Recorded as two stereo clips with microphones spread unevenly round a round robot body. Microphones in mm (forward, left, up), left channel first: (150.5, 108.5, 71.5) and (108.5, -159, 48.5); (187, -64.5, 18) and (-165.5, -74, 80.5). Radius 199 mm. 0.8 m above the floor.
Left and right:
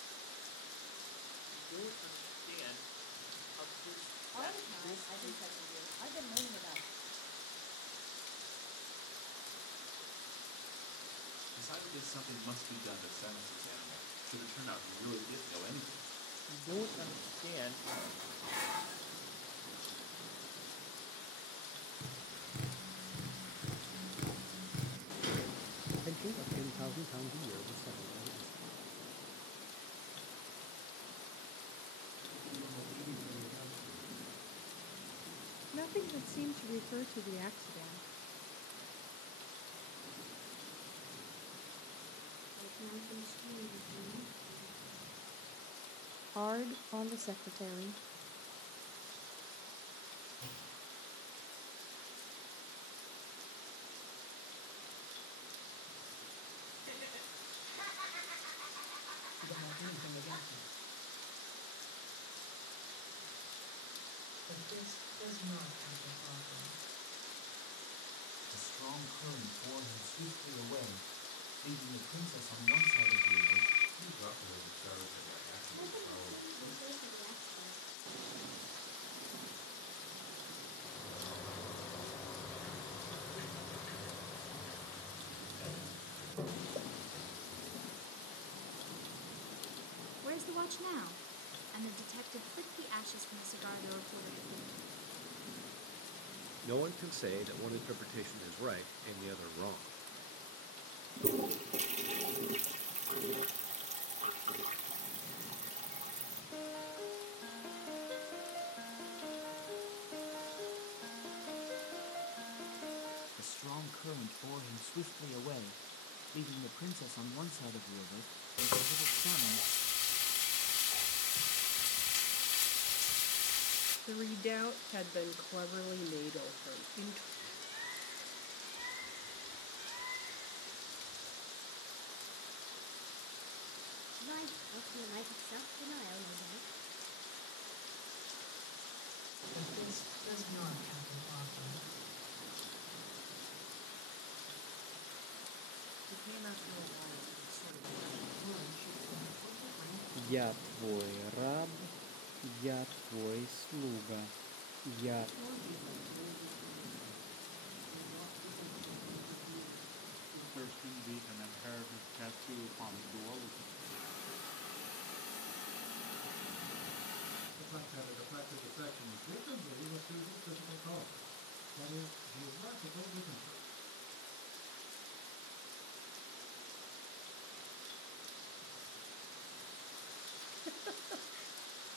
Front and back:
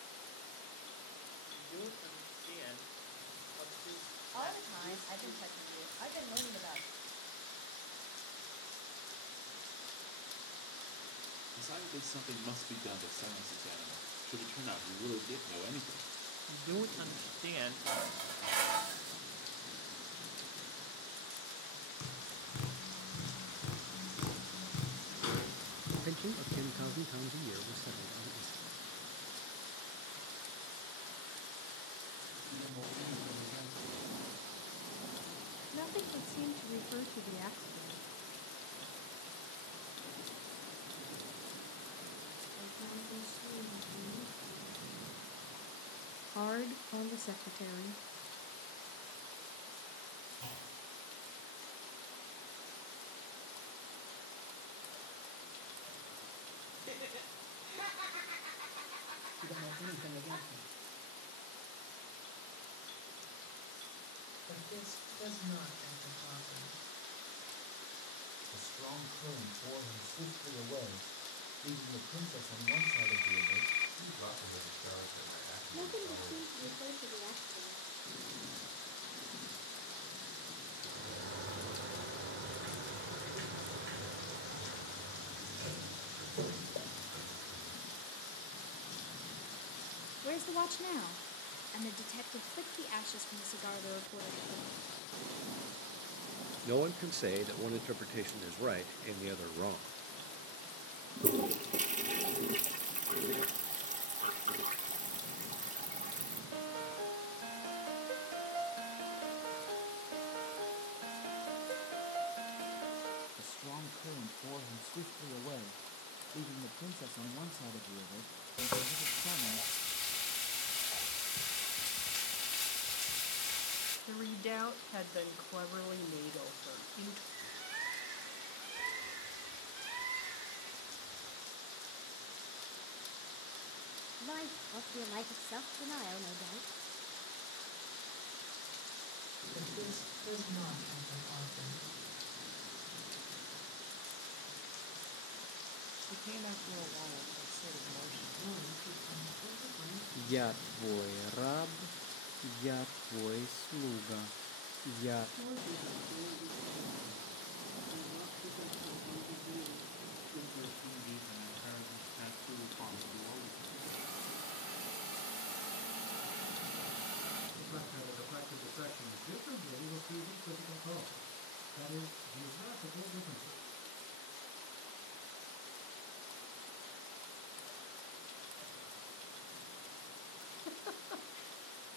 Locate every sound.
1.5 s a man speaking: 60° left, 1.5 m
4.3 s a woman speaking: 175° right, 2 m
5.9 s a crack: 115° left, 3.5 m
11.6 s a man speaking: 105° right, 2.5 m
16.5 s a man speaking: 155° left, 0.6 m
17.9 s dishes clattering: straight behind, 1.3 m
22.0 s tapping: 50° right, 4 m
26.0 s a man speaking: 155° right, 0.6 m
32.5 s a man speaking: 115° right, 5 m
35.7 s a woman speaking: 20° left, 0.8 m
42.5 s a woman speaking: 80° right, 7.5 m
46.4 s a woman speaking: 30° right, 1.2 m
50.4 s a clunk: 150° right, 3.5 m
56.9 s laughter: 100° right, 3.5 m
59.4 s a man speaking: 110° left, 1.5 m
64.5 s a woman speaking: 60° right, 4.5 m
68.5 s a man speaking: 100° left, 3 m
72.7 s a phone ringing: 35° left, 1.0 m
74.0 s a man speaking: 140° left, 3.5 m
75.7 s a woman speaking: 105° right, 2 m
80.8 s a sliding door: 155° left, 0.6 m
86.8 s a pop: 35° right, 1.4 m
90.2 s a woman speaking: 60° right, 1.2 m
96.7 s a man speaking: 115° right, 0.6 m
101.2 s a toilet flushing: 110° right, 1.0 m
106.5 s a piano: 175° left, 1.2 m
113.4 s a man speaking: 70° left, 0.7 m
118.6 s frying: 95° left, 1.6 m
124.1 s a woman speaking: 20° left, 1.0 m
127.3 s a bird: 170° right, 1.4 m
134.2 s a woman speaking: 80° right, 1.0 m
139.5 s a woman speaking: 110° left, 4 m
146.1 s a woman speaking: 100° right, 1.3 m
148.4 s a woman speaking: 95° left, 4.5 m
150.2 s a man speaking: 45° right, 0.6 m
155.4 s a woman speaking: 120° right, 1.5 m
160.5 s a man speaking: 25° right, 2 m
163.8 s a hiss: 165° left, 5 m
167.6 s a man speaking: 60° right, 8 m
180.4 s a giggle: 45° right, 1.8 m